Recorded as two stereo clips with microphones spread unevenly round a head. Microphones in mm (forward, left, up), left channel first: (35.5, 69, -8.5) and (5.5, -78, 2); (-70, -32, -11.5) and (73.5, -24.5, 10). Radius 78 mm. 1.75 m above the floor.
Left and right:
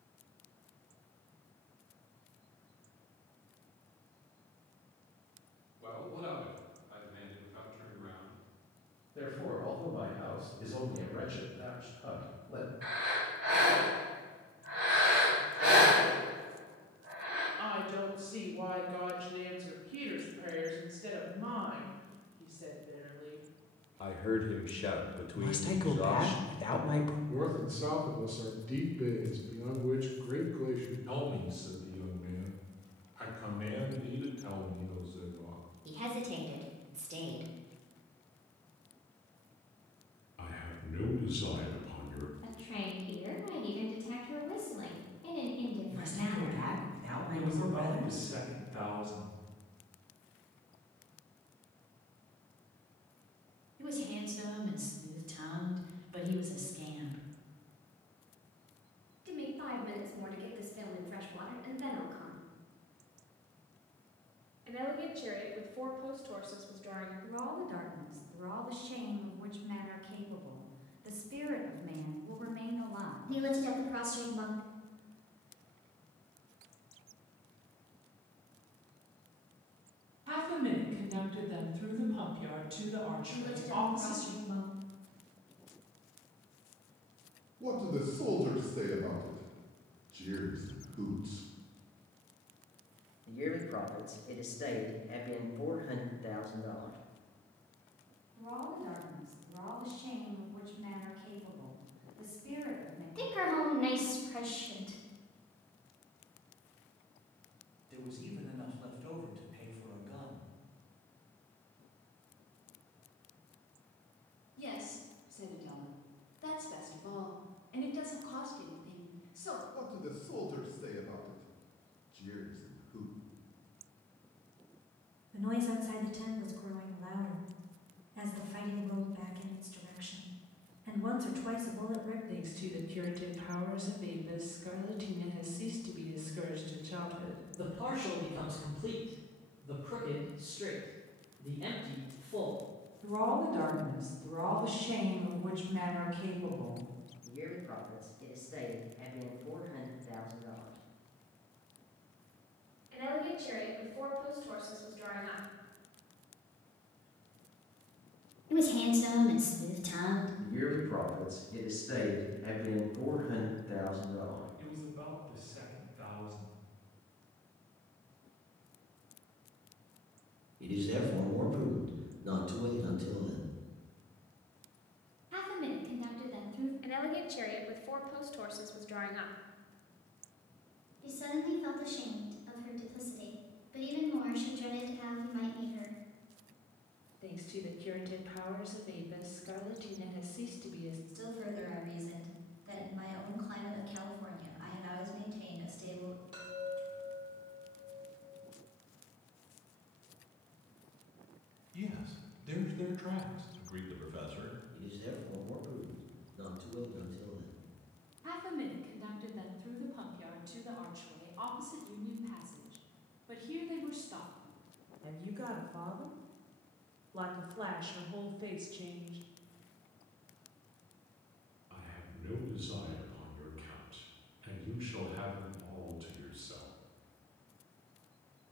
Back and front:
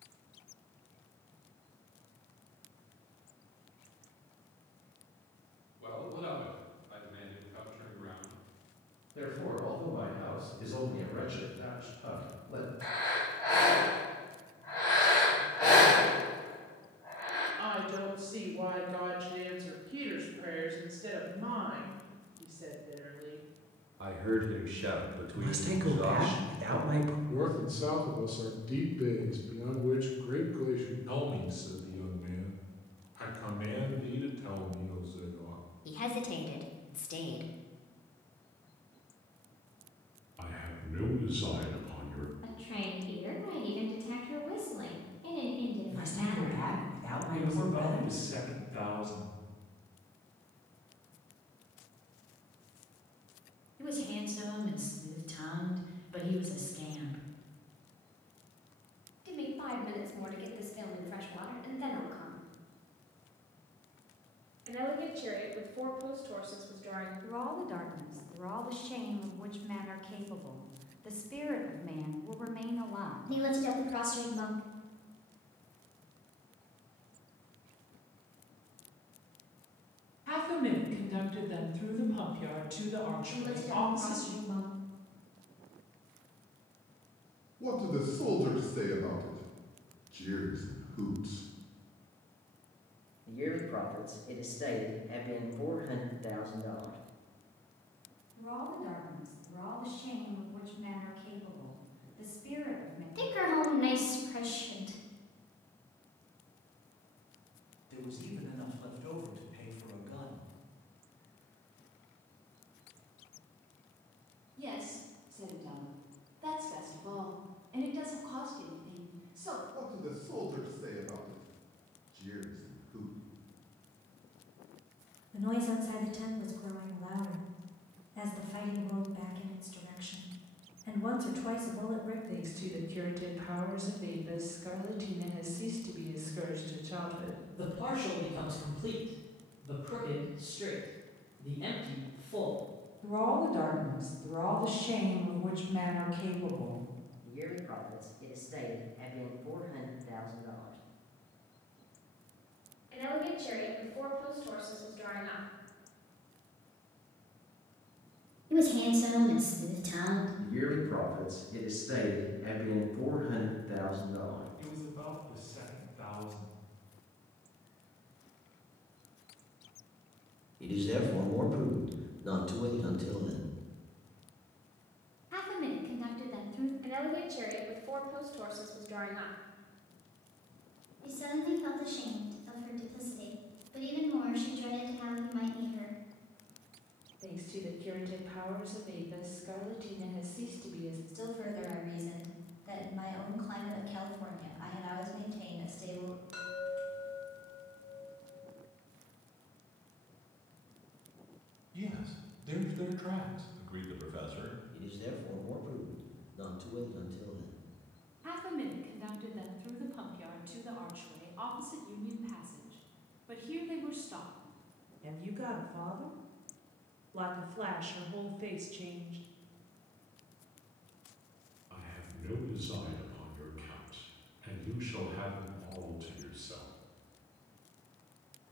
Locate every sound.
5.8 s a man speaking: 175° right, 1.2 m; by 8.3 s 170° right, 3 m
9.2 s a man speaking: 155° left, 1.2 m
12.8 s breathing: 110° right, 1.6 m
17.6 s a woman speaking: 50° right, 1.1 m
24.0 s a man speaking: 25° left, 0.5 m
25.4 s a woman speaking: 15° left, 0.5 m
27.3 s a man speaking: 145° right, 1.4 m
31.1 s a man speaking: 175° left, 1.1 m
35.9 s a woman speaking: 145° right, 0.6 m
40.4 s a man speaking: 95° left, 1.0 m
42.4 s a woman speaking: 130° left, 0.6 m
45.9 s a woman speaking: 105° right, 1.4 m
47.3 s a man speaking: 175° left, 1.8 m
53.8 s a woman speaking: 95° right, 1.1 m
59.2 s a woman speaking: 130° right, 1.2 m
64.7 s a woman speaking: 45° right, 0.6 m
67.2 s a woman speaking: 90° right, 0.7 m
73.3 s a woman speaking: 145° right, 1.3 m
80.3 s a woman speaking: 160° right, 1.7 m
83.3 s a woman speaking: 110° left, 1.0 m
87.6 s a man speaking: 155° right, 1.9 m
93.3 s a man speaking: 130° left, 0.5 m
98.4 s a woman speaking: 160° right, 2.0 m
103.2 s a woman speaking: 165° left, 0.9 m
107.9 s a man speaking: 170° left, 1.0 m
114.6 s a woman speaking: 55° left, 0.8 m
119.7 s a man speaking: 40° left, 0.7 m
125.3 s a woman speaking: 125° right, 1.9 m
132.3 s a woman speaking: 65° right, 0.9 m
137.5 s a man speaking: 145° right, 1.8 m
143.0 s a woman speaking: 120° right, 1.8 m
147.2 s a man speaking: 165° left, 1.7 m
152.9 s a woman speaking: 110° right, 1.3 m
158.5 s a woman speaking: 65° left, 0.6 m
160.4 s a man speaking: 155° left, 1.5 m
164.6 s a man speaking: 125° right, 1.8 m
170.6 s a man speaking: 85° right, 1.0 m
175.3 s a woman speaking: 105° right, 0.6 m
176.8 s a woman speaking: 65° left, 0.5 m
181.0 s a woman speaking: 125° left, 1.0 m
187.2 s a woman speaking: 80° left, 0.8 m
191.1 s a woman speaking: 105° right, 1.3 m
196.3 s a chime: 70° right, 1.0 m
201.7 s a man speaking: 60° right, 0.9 m
204.7 s a man speaking: 130° right, 0.9 m
208.2 s a woman speaking: 55° right, 0.7 m
215.0 s a woman speaking: 40° right, 0.6 m
221.7 s a man speaking: 55° right, 1.5 m